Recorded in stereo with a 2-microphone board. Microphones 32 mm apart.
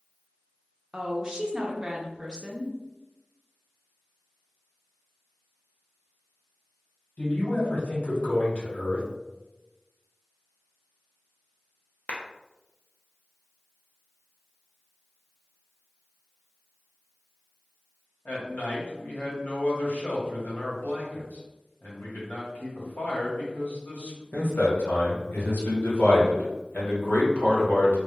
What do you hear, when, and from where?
0.9 s a woman speaking: 20° right (ahead or behind), 0.6 m
7.2 s a man speaking: 65° left (ahead or behind), 1.2 m
12.1 s a clap: 70° left (ahead or behind), 0.5 m
18.2 s a man speaking: 60° left (ahead or behind), 1.0 m
24.3 s a man speaking: 80° left, 1.1 m